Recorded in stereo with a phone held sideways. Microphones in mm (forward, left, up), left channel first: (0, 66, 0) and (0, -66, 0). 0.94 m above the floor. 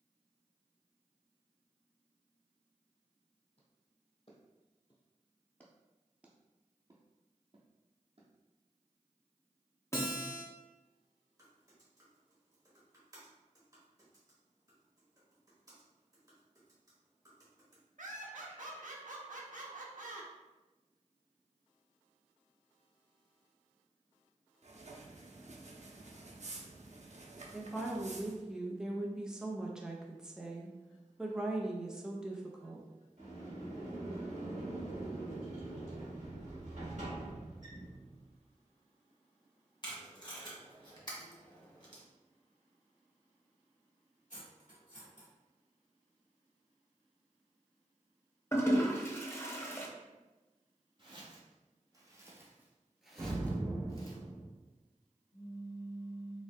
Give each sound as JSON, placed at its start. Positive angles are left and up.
{"t": 3.6, "sound": "footsteps", "side_deg": 50, "distance_m": 1.7}
{"t": 9.9, "sound": "a guitar", "side_deg": 20, "distance_m": 0.8}
{"t": 11.4, "sound": "typing on a keyboard", "side_deg": -25, "distance_m": 1.6}
{"t": 18.0, "sound": "laughter", "side_deg": -75, "distance_m": 1.0}
{"t": 24.6, "sound": "writing", "side_deg": -60, "distance_m": 0.7}
{"t": 27.5, "sound": "a woman speaking", "side_deg": -5, "distance_m": 0.7}
{"t": 33.2, "sound": "a sliding door", "side_deg": -70, "distance_m": 1.9}
{"t": 39.8, "sound": "tape being pulled", "side_deg": 35, "distance_m": 1.2}
{"t": 44.3, "sound": "cutlery clinking", "side_deg": 65, "distance_m": 1.7}
{"t": 48.5, "sound": "a toilet flushing", "side_deg": 20, "distance_m": 0.7}
{"t": 51.0, "sound": "footsteps", "side_deg": -40, "distance_m": 1.6}
{"t": 53.2, "sound": "an explosion", "side_deg": -25, "distance_m": 0.9}
{"t": 55.3, "sound": "a pop", "side_deg": 45, "distance_m": 1.4}